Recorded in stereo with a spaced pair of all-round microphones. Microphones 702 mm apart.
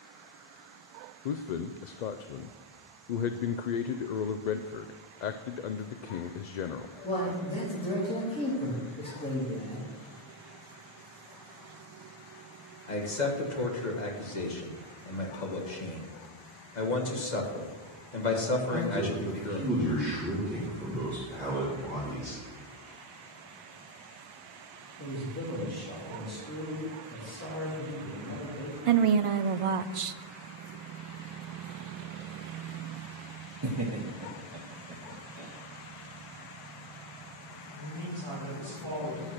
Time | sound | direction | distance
1.2 | a man speaking | 80° left | 0.6 m
7.0 | a man speaking | 10° left (ahead or behind) | 3 m
12.9 | a man speaking | 85° left | 1.5 m
18.7 | a man speaking | 15° right (ahead or behind) | 3 m
25.0 | a man speaking | 20° left (ahead or behind) | 3.5 m
28.9 | a woman speaking | 55° right (ahead or behind) | 0.5 m
33.6 | laughter | 40° right (ahead or behind) | 1.0 m
37.7 | a man speaking | 40° left (ahead or behind) | 4.5 m